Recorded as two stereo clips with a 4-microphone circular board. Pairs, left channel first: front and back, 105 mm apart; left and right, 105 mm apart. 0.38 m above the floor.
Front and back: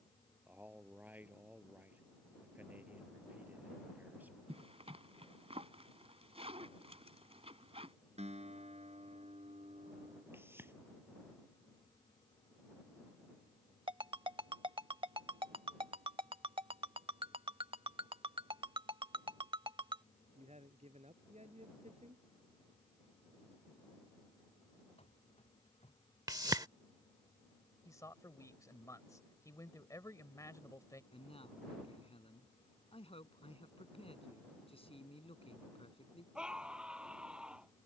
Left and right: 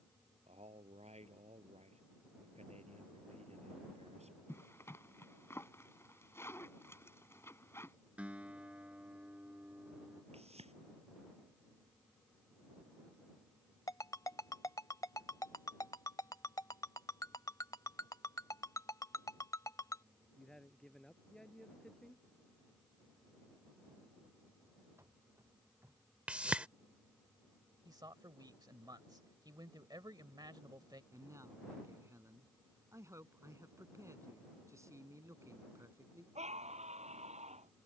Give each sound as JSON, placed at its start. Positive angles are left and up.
{"t": 0.5, "sound": "a man speaking", "azimuth_deg": -105}
{"t": 4.5, "sound": "a zipper", "azimuth_deg": 155}
{"t": 8.2, "sound": "a guitar", "azimuth_deg": -170}
{"t": 10.3, "sound": "a whoosh", "azimuth_deg": -110}
{"t": 13.9, "sound": "a ringtone", "azimuth_deg": 145}
{"t": 20.4, "sound": "a man speaking", "azimuth_deg": 175}
{"t": 25.0, "sound": "running footsteps", "azimuth_deg": -25}
{"t": 26.3, "sound": "a whoosh", "azimuth_deg": -160}
{"t": 27.9, "sound": "a man speaking", "azimuth_deg": -50}
{"t": 31.1, "sound": "a man speaking", "azimuth_deg": -25}
{"t": 36.4, "sound": "a scream", "azimuth_deg": -100}